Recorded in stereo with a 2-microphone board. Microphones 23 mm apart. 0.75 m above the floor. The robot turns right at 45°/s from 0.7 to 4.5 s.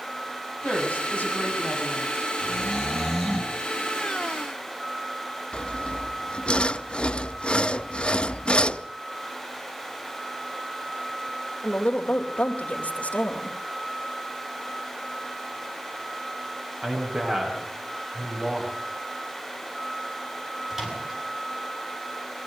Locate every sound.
0.6 s a woman speaking: 70° left, 5.5 m; by 2.1 s 135° left, 5.5 m
2.4 s snoring: 135° left, 8 m; by 3.6 s 170° right, 8 m
5.5 s sawing: 45° left (ahead or behind), 0.6 m
11.6 s a woman speaking: 65° left (ahead or behind), 3 m
16.8 s a man speaking: 30° right (ahead or behind), 7 m
20.7 s a microwave: 15° right (ahead or behind), 6.5 m